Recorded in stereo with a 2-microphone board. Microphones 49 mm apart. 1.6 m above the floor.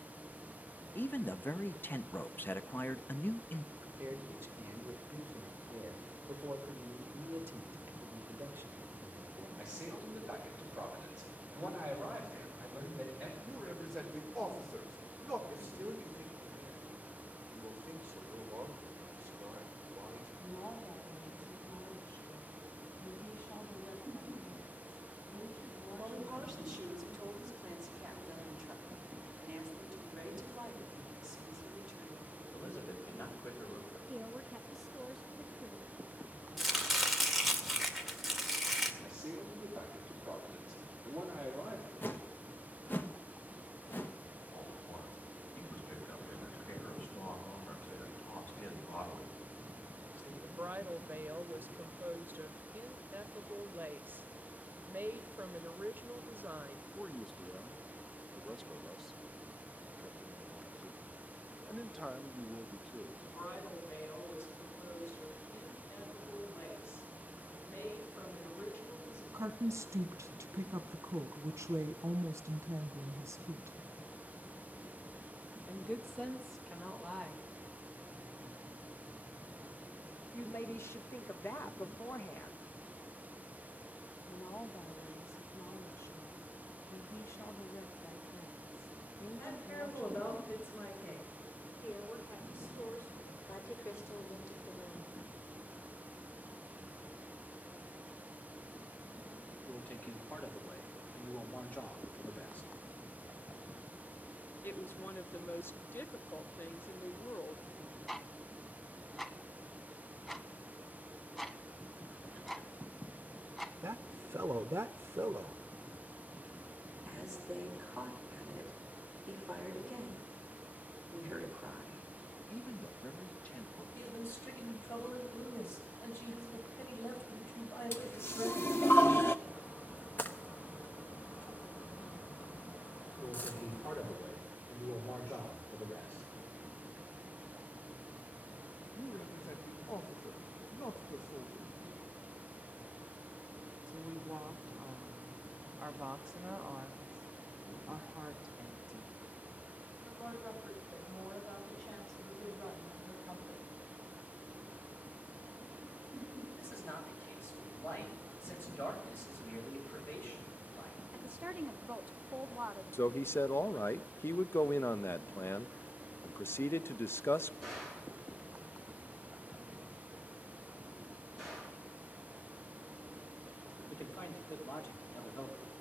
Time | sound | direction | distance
0.9 | a man speaking | 40° left (ahead or behind) | 0.8 m
3.8 | a man speaking | 40° right (ahead or behind) | 2.5 m
9.6 | a man speaking | 10° right (ahead or behind) | 6.5 m
13.4 | a man speaking | 10° left (ahead or behind) | 4.5 m
15.5 | a man speaking | 30° right (ahead or behind) | 5.5 m
20.4 | a woman speaking | 50° left (ahead or behind) | 9 m
26.0 | a woman speaking | 15° right (ahead or behind) | 7 m
32.5 | a man speaking | 55° left (ahead or behind) | 5.5 m
34.1 | a woman speaking | centre (ahead or behind) | 0.8 m
36.6 | chopping | 5° right (ahead or behind) | 2 m
39.0 | a man speaking | 20° right (ahead or behind) | 4 m
42.0 | a whoosh | 40° left (ahead or behind) | 1.3 m
44.5 | a man speaking | 40° left (ahead or behind) | 6.5 m
50.4 | a woman speaking | 40° right (ahead or behind) | 0.7 m
56.9 | a man speaking | centre (ahead or behind) | 0.8 m
63.2 | a woman speaking | 55° left (ahead or behind) | 7 m
69.3 | a woman speaking | 75° right (ahead or behind) | 1.0 m
75.7 | a woman speaking | 5° left (ahead or behind) | 2 m
80.3 | a woman speaking | 55° left (ahead or behind) | 1.5 m
84.3 | a woman speaking | 70° left (ahead or behind) | 1.3 m
89.4 | a woman speaking | 50° left (ahead or behind) | 8.5 m
91.8 | a woman speaking | 45° left (ahead or behind) | 7 m
93.5 | a woman speaking | 55° left (ahead or behind) | 4 m
99.7 | a man speaking | 35° left (ahead or behind) | 3 m
104.6 | a woman speaking | 45° left (ahead or behind) | 0.7 m
108.1 | ticking | 5° left (ahead or behind) | 0.9 m
113.8 | a man speaking | 60° right (ahead or behind) | 0.6 m
117.0 | a woman speaking | 10° right (ahead or behind) | 4.5 m
122.5 | a man speaking | 25° left (ahead or behind) | 1.8 m
124.0 | a man speaking | 50° left (ahead or behind) | 7.5 m
127.9 | a toilet flushing | 50° left (ahead or behind) | 0.9 m
129.4 | a splash | 35° left (ahead or behind) | 1.1 m
133.2 | a man speaking | 35° left (ahead or behind) | 5 m
138.9 | a man speaking | 70° left (ahead or behind) | 1.5 m
143.9 | a woman speaking | 20° right (ahead or behind) | 0.9 m
150.1 | a woman speaking | 10° left (ahead or behind) | 9.5 m
156.6 | a man speaking | 40° left (ahead or behind) | 8.5 m
161.1 | a woman speaking | 30° right (ahead or behind) | 1.3 m
162.9 | a man speaking | 55° left (ahead or behind) | 0.5 m
167.6 | a gunshot | 5° left (ahead or behind) | 7.5 m
173.9 | a man speaking | 60° left (ahead or behind) | 3.5 m